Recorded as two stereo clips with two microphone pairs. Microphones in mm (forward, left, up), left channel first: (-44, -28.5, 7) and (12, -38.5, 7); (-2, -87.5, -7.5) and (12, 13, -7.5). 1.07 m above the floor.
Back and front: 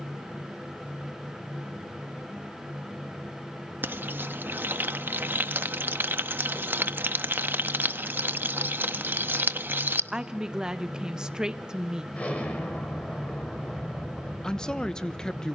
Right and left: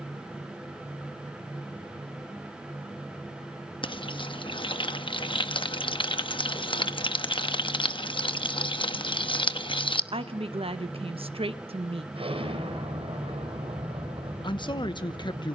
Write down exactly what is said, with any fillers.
I can be glad you came straight to me. I'm sorry to have kept you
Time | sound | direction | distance
3.8 | frying | 65° right | 1.0 m
10.1 | a woman speaking | 65° left | 0.9 m
12.1 | an explosion | 105° left | 5 m
14.4 | a man speaking | 115° right | 1.1 m